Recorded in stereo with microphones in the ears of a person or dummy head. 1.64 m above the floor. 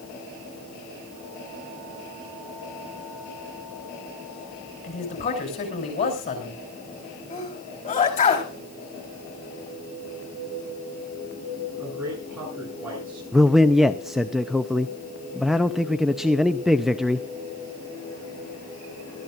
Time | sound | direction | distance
4.8 | a man speaking | 40° left (ahead or behind) | 7 m
7.3 | a sneeze | 35° left (ahead or behind) | 4.5 m
11.8 | a man speaking | 10° right (ahead or behind) | 9 m
13.3 | a man speaking | centre (ahead or behind) | 0.6 m